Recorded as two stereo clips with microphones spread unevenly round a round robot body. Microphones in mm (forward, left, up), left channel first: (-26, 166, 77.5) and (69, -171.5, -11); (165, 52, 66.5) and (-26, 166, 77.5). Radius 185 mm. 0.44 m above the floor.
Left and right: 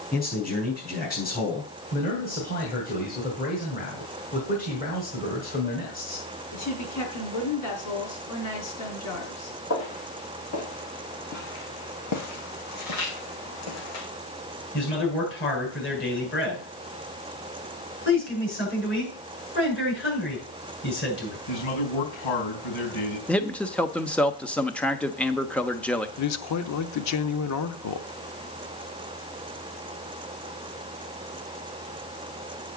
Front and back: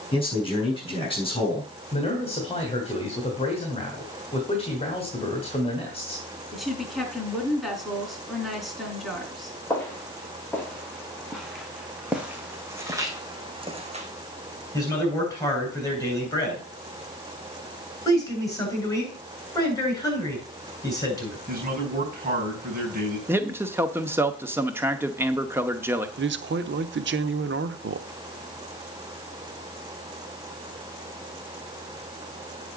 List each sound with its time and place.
0.1 s a man speaking: 35° left, 7 m
1.9 s a man speaking: 35° left, 3 m
6.5 s a woman speaking: 60° left, 5 m
9.7 s footsteps: 50° left, 4.5 m; by 14.1 s 90° left, 2 m
14.7 s a man speaking: 45° left, 8 m
21.5 s a man speaking: 95° left, 4.5 m
23.3 s a man speaking: 135° right, 0.8 m
26.2 s a man speaking: 150° left, 0.9 m